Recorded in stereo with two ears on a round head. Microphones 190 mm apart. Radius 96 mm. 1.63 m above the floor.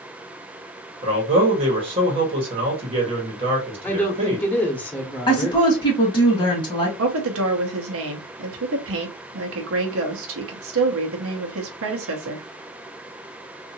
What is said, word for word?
But although they were so helpless and altogether in the darkness to I their don't fate, think it is, said Roger. I suppose people do learn to like... Over the door was his name, and through the paint, like a grey ghost, you could still read the name of his predecessor.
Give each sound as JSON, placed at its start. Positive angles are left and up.
{"t": 1.0, "sound": "a man speaking", "side_deg": -25, "distance_m": 1.4}
{"t": 3.8, "sound": "a woman speaking", "side_deg": 10, "distance_m": 0.8}
{"t": 5.3, "sound": "a woman speaking", "side_deg": 20, "distance_m": 1.4}
{"t": 7.0, "sound": "a woman speaking", "side_deg": -70, "distance_m": 0.9}